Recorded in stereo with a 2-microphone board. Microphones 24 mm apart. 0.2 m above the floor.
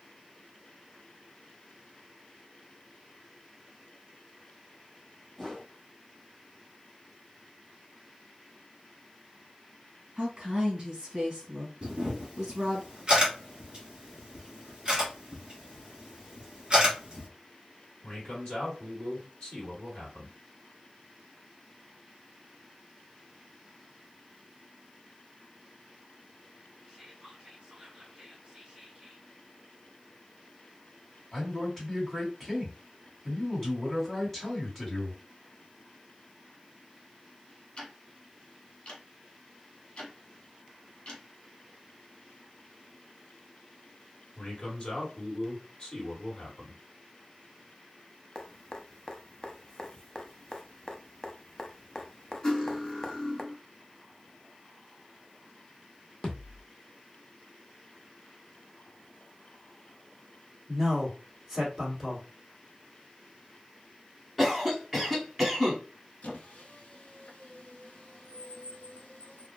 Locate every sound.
5.4 s a whoosh: 5° left (ahead or behind), 1.1 m
10.2 s a woman speaking: 30° right (ahead or behind), 1.6 m
11.8 s a camera shutter: 35° right (ahead or behind), 2.0 m
18.0 s a man speaking: 40° left (ahead or behind), 1.9 m
26.9 s whispering: 15° right (ahead or behind), 1.6 m
31.3 s a man speaking: 15° left (ahead or behind), 1.9 m
37.8 s ticking: 40° left (ahead or behind), 1.1 m
44.4 s a man speaking: 35° left (ahead or behind), 1.8 m
48.4 s dripping: 25° left (ahead or behind), 0.5 m
52.4 s cutlery clinking: 25° left (ahead or behind), 1.4 m
56.2 s a thud: 35° left (ahead or behind), 1.0 m
60.7 s a man speaking: centre (ahead or behind), 1.9 m
64.4 s a cough: centre (ahead or behind), 1.3 m
66.2 s a squeak: 70° left (ahead or behind), 0.8 m